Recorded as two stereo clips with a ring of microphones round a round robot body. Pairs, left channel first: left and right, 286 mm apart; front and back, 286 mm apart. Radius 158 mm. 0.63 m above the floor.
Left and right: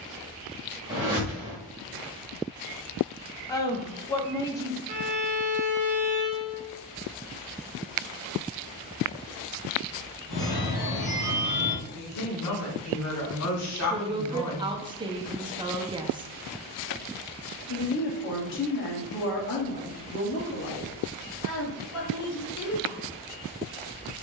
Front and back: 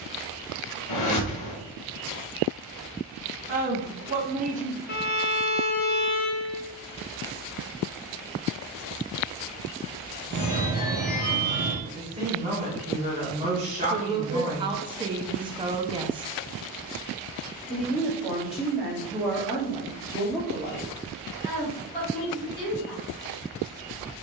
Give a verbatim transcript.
Oh, what made you... The same moment came the most shocking noise. Wilfred outstage his fellow guests. In uniform, two men who are unlike will look alike. Oh, what made you do that?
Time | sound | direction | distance
0.9 | a whoosh | 10° right | 1.2 m
3.5 | a woman speaking | 155° left | 0.8 m
4.9 | a violin | 40° right | 0.6 m
10.3 | a phone ringing | 65° left | 1.5 m
11.8 | a woman speaking | 115° left | 1.4 m
13.9 | a woman speaking | 135° right | 0.5 m
17.7 | a woman speaking | 95° left | 1.3 m
21.4 | a woman speaking | 55° left | 1.7 m